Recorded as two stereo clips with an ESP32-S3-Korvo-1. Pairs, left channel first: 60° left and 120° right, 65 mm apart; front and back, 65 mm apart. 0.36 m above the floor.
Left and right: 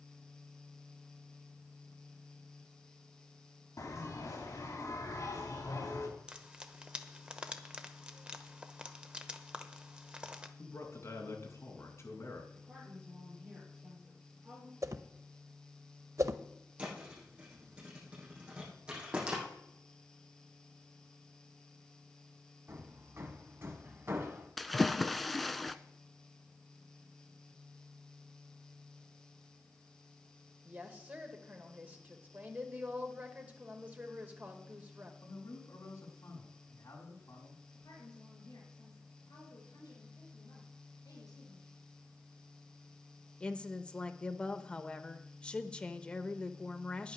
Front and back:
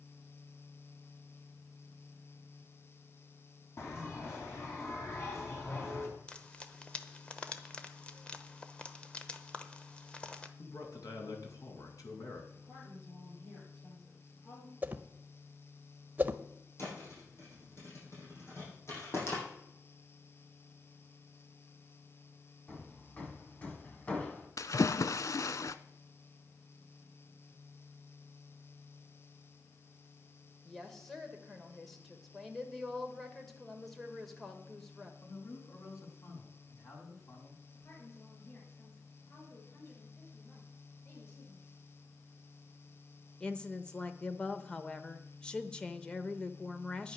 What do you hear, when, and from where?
3.8 s a bell: 40° left, 3 m
6.3 s frying: 55° right, 0.9 m
10.6 s a man speaking: 20° left, 3 m
12.6 s a woman speaking: 35° right, 6.5 m
14.8 s a whoosh: 125° right, 0.7 m
16.8 s a thud: 45° right, 5.5 m
22.7 s hammering: 70° right, 1.8 m
24.6 s a splash: 30° right, 0.5 m
30.6 s a woman speaking: 85° right, 1.6 m
35.2 s a man speaking: 25° left, 3.5 m
37.7 s a woman speaking: 45° left, 5.5 m
43.4 s a woman speaking: 35° left, 0.8 m